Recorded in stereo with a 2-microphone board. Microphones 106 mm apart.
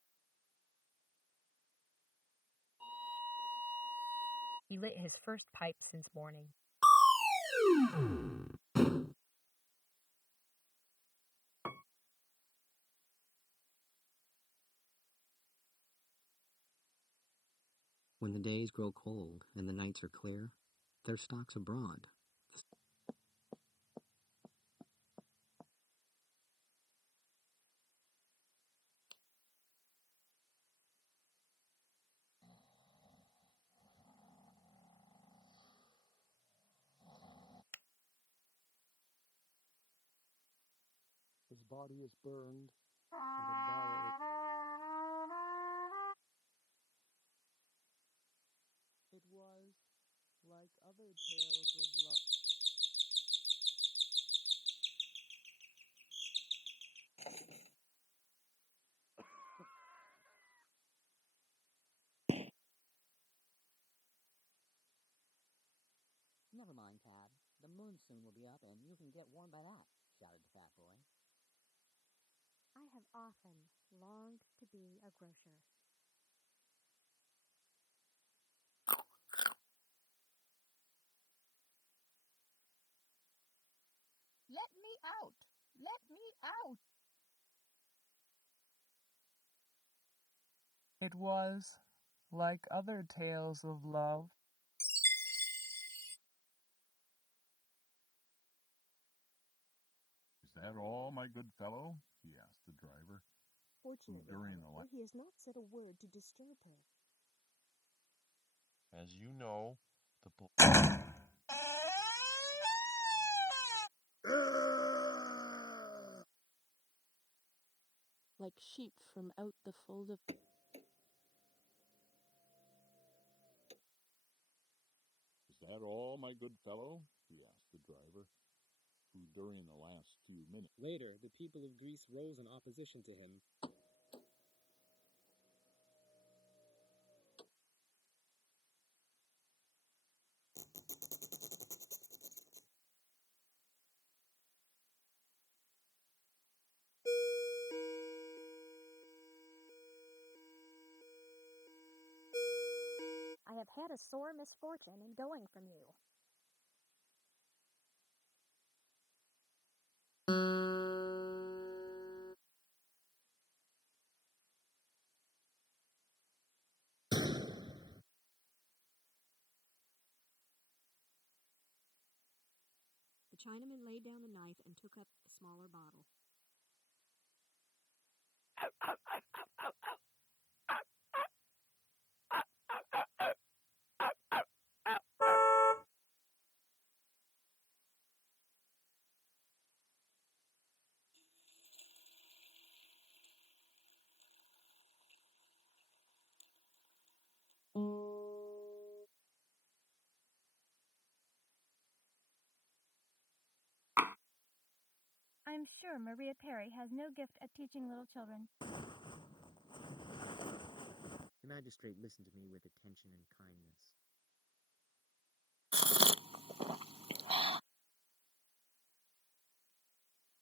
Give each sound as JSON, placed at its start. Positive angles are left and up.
{"t": 2.8, "sound": "a violin", "side_deg": -15}
{"t": 4.7, "sound": "a woman speaking", "side_deg": 15}
{"t": 6.8, "sound": "crushing", "side_deg": 0}
{"t": 11.7, "sound": "a piano", "side_deg": -15}
{"t": 18.2, "sound": "a man speaking", "side_deg": 50}
{"t": 22.7, "sound": "knocking", "side_deg": 5}
{"t": 29.1, "sound": "a finger snap", "side_deg": 45}
{"t": 32.4, "sound": "snoring", "side_deg": 45}
{"t": 37.7, "sound": "a finger snap", "side_deg": 25}
{"t": 41.5, "sound": "a man speaking", "side_deg": 60}
{"t": 43.1, "sound": "a trumpet", "side_deg": 45}
{"t": 49.1, "sound": "a woman speaking", "side_deg": 50}
{"t": 51.2, "sound": "a doorbell", "side_deg": -75}
{"t": 57.2, "sound": "a drawer", "side_deg": 80}
{"t": 59.2, "sound": "a cough", "side_deg": -15}
{"t": 62.3, "sound": "a gunshot", "side_deg": -75}
{"t": 66.5, "sound": "a man speaking", "side_deg": 55}
{"t": 72.8, "sound": "a woman speaking", "side_deg": 15}
{"t": 78.9, "sound": "chewing", "side_deg": 45}
{"t": 84.5, "sound": "a woman speaking", "side_deg": 40}
{"t": 91.0, "sound": "a woman speaking", "side_deg": -40}
{"t": 94.8, "sound": "a chime", "side_deg": 25}
{"t": 100.4, "sound": "a man speaking", "side_deg": 40}
{"t": 103.8, "sound": "a woman speaking", "side_deg": 80}
{"t": 108.9, "sound": "a man speaking", "side_deg": 10}
{"t": 110.6, "sound": "a door slam", "side_deg": 30}
{"t": 114.2, "sound": "a shout", "side_deg": 40}
{"t": 118.4, "sound": "a woman speaking", "side_deg": -5}
{"t": 120.3, "sound": "a pop", "side_deg": -70}
{"t": 125.5, "sound": "a man speaking", "side_deg": -45}
{"t": 130.8, "sound": "a man speaking", "side_deg": -70}
{"t": 133.6, "sound": "a pop", "side_deg": 55}
{"t": 140.6, "sound": "a squeak", "side_deg": 35}
{"t": 147.1, "sound": "a ringtone", "side_deg": 30}
{"t": 153.5, "sound": "a woman speaking", "side_deg": -25}
{"t": 160.3, "sound": "a guitar", "side_deg": 45}
{"t": 167.1, "sound": "a gunshot", "side_deg": -45}
{"t": 173.3, "sound": "a woman speaking", "side_deg": -60}
{"t": 178.6, "sound": "a dog barking", "side_deg": 15}
{"t": 185.2, "sound": "a car horn", "side_deg": 25}
{"t": 191.1, "sound": "frying", "side_deg": 70}
{"t": 197.8, "sound": "a guitar", "side_deg": 60}
{"t": 204.0, "sound": "tapping", "side_deg": -20}
{"t": 205.5, "sound": "a woman speaking", "side_deg": -15}
{"t": 208.6, "sound": "tearing paper", "side_deg": 50}
{"t": 211.4, "sound": "a man speaking", "side_deg": -40}
{"t": 215.7, "sound": "a gasp", "side_deg": -65}